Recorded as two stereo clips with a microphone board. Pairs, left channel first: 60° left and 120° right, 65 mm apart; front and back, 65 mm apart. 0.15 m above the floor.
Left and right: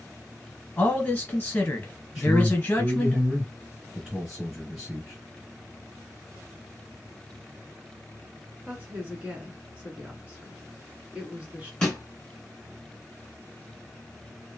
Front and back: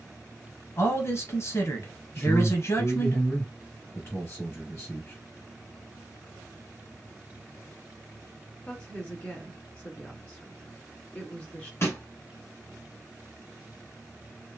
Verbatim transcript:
All this considered, sure. There is a judgment. Henry? The tall soldier beseeched. That's his again, said the officer. It was the...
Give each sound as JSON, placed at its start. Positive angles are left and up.
{"t": 0.8, "sound": "a man speaking", "azimuth_deg": 5, "distance_m": 1.4}
{"t": 2.1, "sound": "a man speaking", "azimuth_deg": -35, "distance_m": 2.0}
{"t": 8.7, "sound": "a woman speaking", "azimuth_deg": -60, "distance_m": 1.9}
{"t": 11.8, "sound": "a snare drum", "azimuth_deg": -10, "distance_m": 1.6}